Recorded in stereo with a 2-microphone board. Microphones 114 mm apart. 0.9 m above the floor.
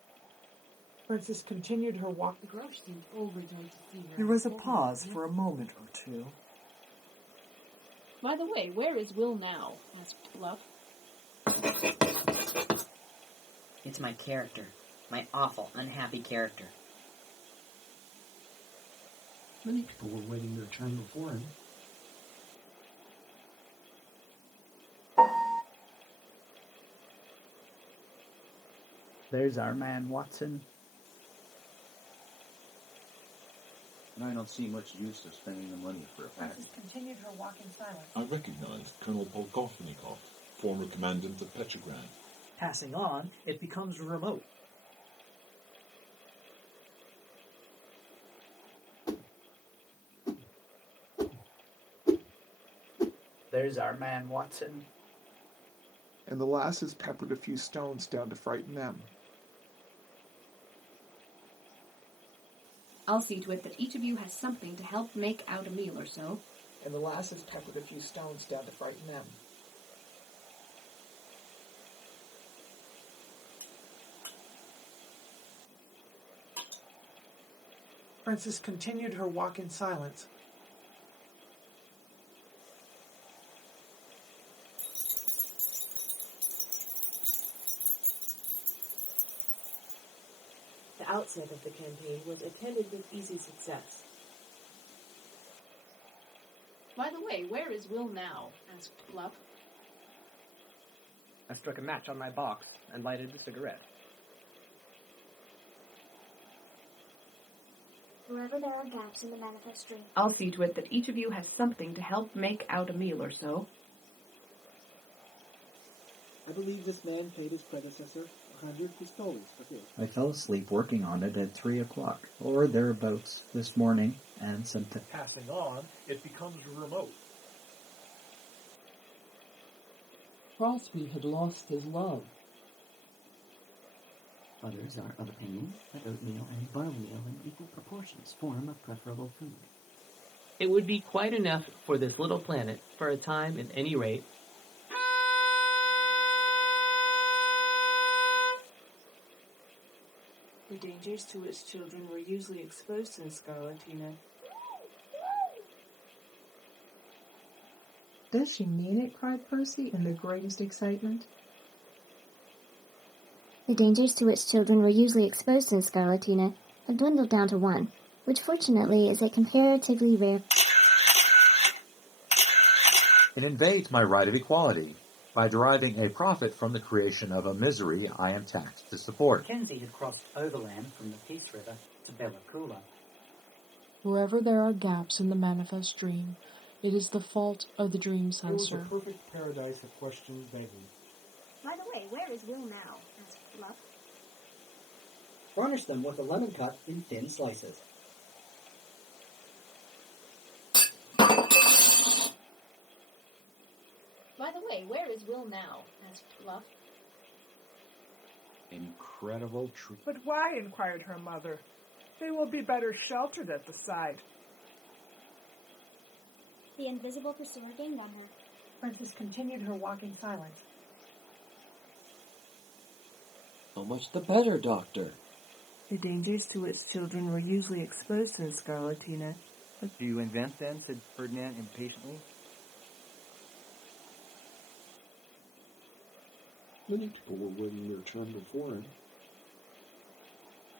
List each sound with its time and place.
1.1 s a woman speaking: 60° right (ahead or behind), 1.2 m
2.4 s a woman speaking: 35° right (ahead or behind), 3 m
4.2 s a woman speaking: 25° right (ahead or behind), 0.9 m
8.2 s a woman speaking: 50° right (ahead or behind), 1.0 m
11.5 s writing: 5° right (ahead or behind), 1.8 m
13.8 s a man speaking: 25° right (ahead or behind), 1.1 m
19.6 s a man speaking: 5° right (ahead or behind), 4 m
25.2 s a piano: 5° left (ahead or behind), 0.6 m
29.3 s a man speaking: 30° left (ahead or behind), 0.5 m
34.2 s a man speaking: 30° left (ahead or behind), 1.0 m
36.4 s a woman speaking: centre (ahead or behind), 4 m
38.1 s a man speaking: 60° right (ahead or behind), 1.1 m
42.6 s a man speaking: 25° right (ahead or behind), 1.3 m
49.1 s a whoosh: 30° left (ahead or behind), 1.1 m
53.5 s a man speaking: 5° right (ahead or behind), 3.5 m
56.3 s a woman speaking: 30° right (ahead or behind), 0.6 m
63.1 s a woman speaking: 45° right (ahead or behind), 2 m
66.8 s a woman speaking: 40° left (ahead or behind), 1.6 m
73.6 s a crack: 15° right (ahead or behind), 3.5 m
78.3 s a woman speaking: 5° left (ahead or behind), 2.0 m
84.8 s keys jangling: 50° right (ahead or behind), 1.7 m
91.0 s a woman speaking: 20° right (ahead or behind), 3 m
97.0 s a woman speaking: 5° right (ahead or behind), 3 m
101.5 s a man speaking: 15° right (ahead or behind), 0.9 m
108.3 s a woman speaking: 25° right (ahead or behind), 2.5 m
110.2 s a woman speaking: 10° left (ahead or behind), 1.7 m
116.5 s a man speaking: 55° left (ahead or behind), 1.1 m
120.0 s a man speaking: 30° right (ahead or behind), 0.9 m
125.1 s a man speaking: 15° right (ahead or behind), 2 m
130.6 s a woman speaking: 55° left (ahead or behind), 1.2 m
134.6 s a man speaking: 30° left (ahead or behind), 0.9 m
140.6 s a man speaking: 10° right (ahead or behind), 1.1 m
144.9 s a violin: 10° right (ahead or behind), 1.9 m
150.7 s a woman speaking: centre (ahead or behind), 3 m
154.4 s a bird: 5° right (ahead or behind), 3.5 m
158.3 s a woman speaking: 30° left (ahead or behind), 1.2 m
163.7 s a woman speaking: 35° right (ahead or behind), 0.6 m
170.5 s a camera shutter: 70° left (ahead or behind), 1.4 m
173.4 s a man speaking: 35° left (ahead or behind), 0.6 m
179.3 s a man speaking: 15° right (ahead or behind), 2.5 m
184.0 s a woman speaking: 40° right (ahead or behind), 0.6 m
188.4 s a man speaking: 75° left (ahead or behind), 1.5 m
191.6 s a woman speaking: 20° left (ahead or behind), 1.4 m
195.6 s a man speaking: 65° left (ahead or behind), 1.4 m
200.7 s a clunk: 40° left (ahead or behind), 0.9 m
204.4 s a woman speaking: 35° left (ahead or behind), 1.8 m
208.7 s a man speaking: 5° right (ahead or behind), 0.9 m
210.1 s a woman speaking: 15° left (ahead or behind), 0.8 m
216.8 s a woman speaking: 55° left (ahead or behind), 1.3 m
218.8 s a woman speaking: 10° right (ahead or behind), 3 m
223.8 s a man speaking: 50° right (ahead or behind), 1.0 m
225.9 s a woman speaking: 20° left (ahead or behind), 0.9 m
230.0 s a man speaking: 15° right (ahead or behind), 0.6 m
236.9 s a man speaking: 65° left (ahead or behind), 1.2 m